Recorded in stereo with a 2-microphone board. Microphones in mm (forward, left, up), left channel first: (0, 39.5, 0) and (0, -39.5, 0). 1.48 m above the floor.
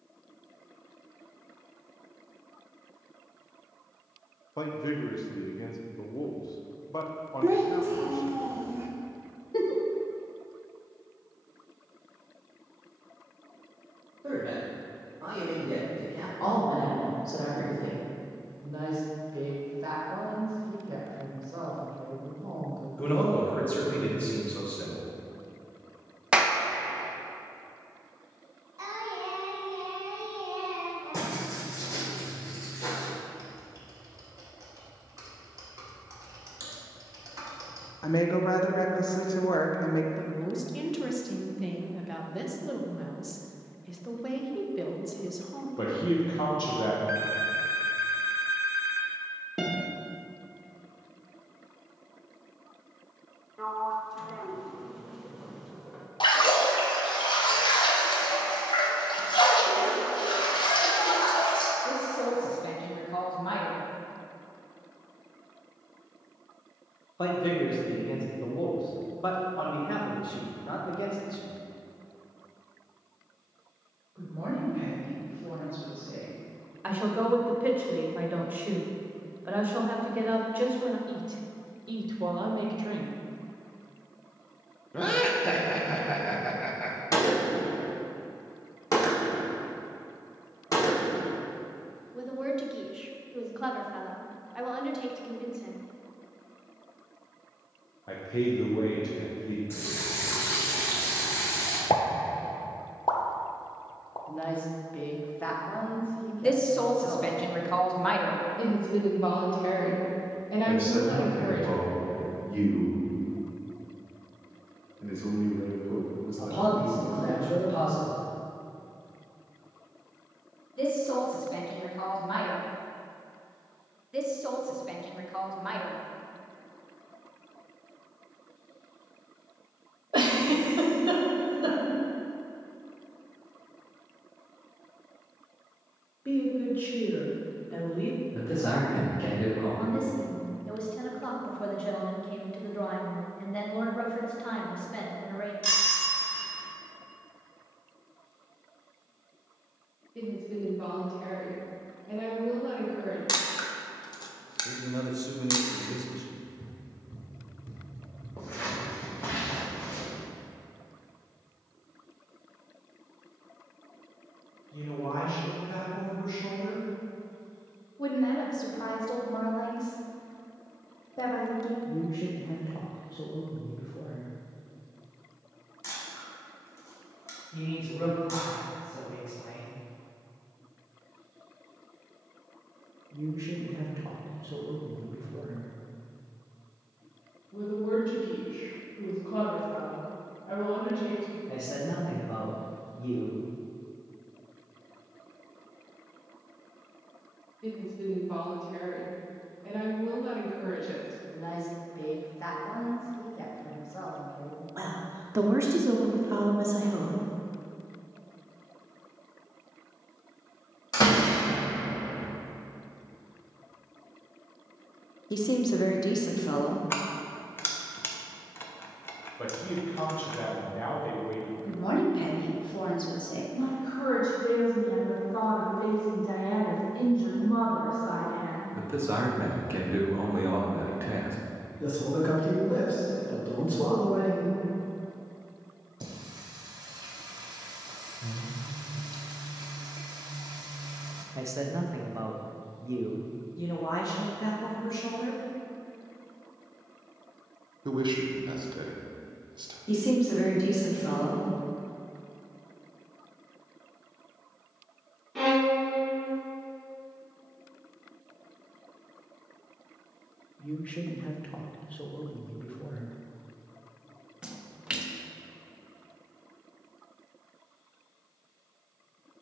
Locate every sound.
4.6 s a man speaking: 50° left (ahead or behind), 0.6 m
7.4 s a child speaking: 35° right (ahead or behind), 0.8 m
9.5 s a giggle: 60° left (ahead or behind), 0.8 m
14.2 s a man speaking: 35° right (ahead or behind), 1.4 m
16.4 s a woman speaking: 50° left (ahead or behind), 2.0 m
18.6 s a woman speaking: 50° right (ahead or behind), 1.7 m
23.0 s a man speaking: 20° left (ahead or behind), 1.5 m
26.3 s a clap: 10° right (ahead or behind), 0.7 m
28.8 s singing: 40° right (ahead or behind), 1.3 m
31.1 s writing: 45° left (ahead or behind), 1.9 m
33.2 s typing on a keyboard: 40° right (ahead or behind), 1.3 m
38.0 s a woman speaking: 60° left (ahead or behind), 0.6 m
40.2 s a woman speaking: 5° left (ahead or behind), 0.8 m
45.8 s a man speaking: 70° left (ahead or behind), 0.9 m
47.1 s a phone ringing: 35° right (ahead or behind), 0.6 m
49.6 s a guitar: centre (ahead or behind), 1.0 m
53.6 s a sliding door: 5° right (ahead or behind), 0.5 m
56.2 s a splash: 75° left (ahead or behind), 0.7 m
61.9 s a woman speaking: 75° left (ahead or behind), 0.6 m
67.2 s a man speaking: 65° left (ahead or behind), 1.1 m
74.2 s a woman speaking: 25° right (ahead or behind), 2.0 m
76.8 s a woman speaking: 25° right (ahead or behind), 0.9 m
81.1 s a woman speaking: 65° right (ahead or behind), 0.8 m
84.9 s laughter: 15° left (ahead or behind), 1.1 m
87.1 s a gunshot: 45° left (ahead or behind), 1.3 m
92.1 s a woman speaking: 10° right (ahead or behind), 0.8 m
98.1 s a man speaking: 55° left (ahead or behind), 0.6 m
99.7 s a running tap: 30° left (ahead or behind), 1.1 m
101.9 s a pop: 80° left, 0.5 m
104.3 s a woman speaking: 15° left (ahead or behind), 1.0 m
106.4 s a woman speaking: 15° left (ahead or behind), 0.8 m
108.6 s a woman speaking: 75° left (ahead or behind), 1.2 m
110.7 s a man speaking: 25° right (ahead or behind), 1.6 m
115.0 s a man speaking: 30° right (ahead or behind), 2 m
116.4 s a man speaking: 45° left (ahead or behind), 1.8 m
120.8 s a woman speaking: 90° left, 1.1 m
124.1 s a woman speaking: 10° right (ahead or behind), 0.9 m
130.1 s a giggle: 75° right (ahead or behind), 0.9 m
136.2 s a woman speaking: 25° left (ahead or behind), 1.2 m
138.3 s a man speaking: 35° left (ahead or behind), 1.1 m
139.8 s a woman speaking: 15° left (ahead or behind), 1.1 m
145.6 s a doorbell: 15° left (ahead or behind), 1.8 m
150.2 s a woman speaking: 5° right (ahead or behind), 1.6 m
153.3 s a camera shutter: 60° left (ahead or behind), 0.5 m
154.7 s a man speaking: 50° right (ahead or behind), 0.8 m
156.3 s running footsteps: 10° right (ahead or behind), 1.6 m; by 159.4 s 25° right (ahead or behind), 2.5 m
158.4 s scissors: 30° left (ahead or behind), 1.6 m
164.7 s a man speaking: 60° left (ahead or behind), 2.0 m
168.0 s a woman speaking: 60° left (ahead or behind), 1.0 m
171.9 s a man speaking: 50° left (ahead or behind), 0.6 m
175.8 s a camera shutter: 40° left (ahead or behind), 1.7 m
177.5 s a man speaking: 40° left (ahead or behind), 1.9 m
183.1 s a man speaking: 40° right (ahead or behind), 0.9 m
187.5 s a woman speaking: 75° left (ahead or behind), 1.3 m
191.5 s a man speaking: 45° left (ahead or behind), 1.3 m
197.6 s a woman speaking: centre (ahead or behind), 1.9 m
201.3 s a woman speaking: 35° left (ahead or behind), 1.4 m
204.8 s a woman speaking: 35° right (ahead or behind), 0.6 m
210.9 s a door slam: 60° left (ahead or behind), 2.0 m
215.3 s a woman speaking: 55° left (ahead or behind), 0.6 m
216.9 s keys jangling: 30° left (ahead or behind), 0.5 m
219.4 s a man speaking: 25° left (ahead or behind), 1.0 m
221.6 s a woman speaking: 75° left (ahead or behind), 1.0 m
223.5 s a woman speaking: 70° left (ahead or behind), 1.4 m
228.7 s a man speaking: 30° right (ahead or behind), 1.0 m
231.8 s a man speaking: 25° left (ahead or behind), 1.9 m
236.0 s singing: 60° right (ahead or behind), 0.8 m
241.3 s a man speaking: 40° right (ahead or behind), 0.5 m
243.6 s a man speaking: 50° left (ahead or behind), 0.7 m
247.8 s a man speaking: 75° right (ahead or behind), 0.7 m
249.9 s a woman speaking: 45° left (ahead or behind), 1.8 m
255.3 s a violin: 5° left (ahead or behind), 1.8 m
260.6 s a man speaking: 15° left (ahead or behind), 0.7 m
264.4 s a splash: 15° right (ahead or behind), 0.5 m